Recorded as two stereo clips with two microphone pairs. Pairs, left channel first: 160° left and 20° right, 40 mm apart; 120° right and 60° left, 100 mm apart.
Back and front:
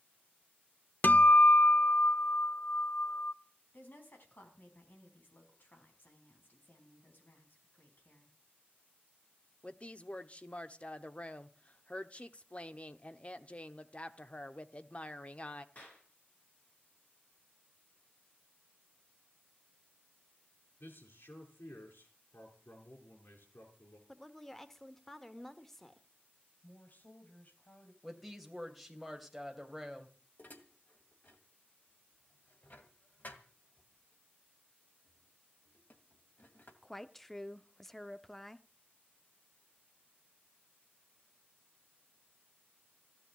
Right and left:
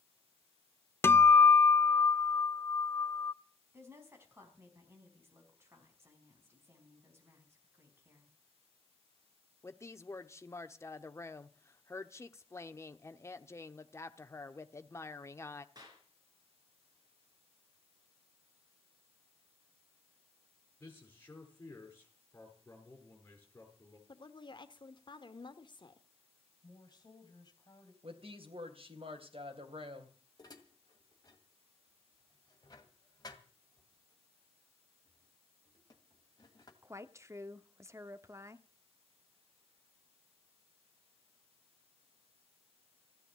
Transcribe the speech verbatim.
There's no such clock made by any of these local tribes, I announced, examining those rags with great care. With these words, she marched out of the room, her cheeks flaming, and Aunt Jane looked after her with admiring eyes. This is sure fierce, Park grumbled when they struck the look. But what will your excellent father and mother say? More soldiers crowded. With these words, she marched out of the room. Quite true, was her reply.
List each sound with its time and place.
1.0 s a guitar: 175° right, 0.6 m
3.7 s a woman speaking: 125° left, 4.5 m
9.6 s a woman speaking: 165° right, 1.0 m
15.8 s a clap: 105° left, 6 m
20.8 s a man speaking: 175° left, 6.5 m
24.1 s a woman speaking: 125° right, 1.4 m
26.6 s a woman speaking: 165° right, 3.5 m
28.0 s a woman speaking: 65° left, 3 m
30.4 s dishes clattering: 165° right, 2 m
36.8 s a woman speaking: 85° left, 0.7 m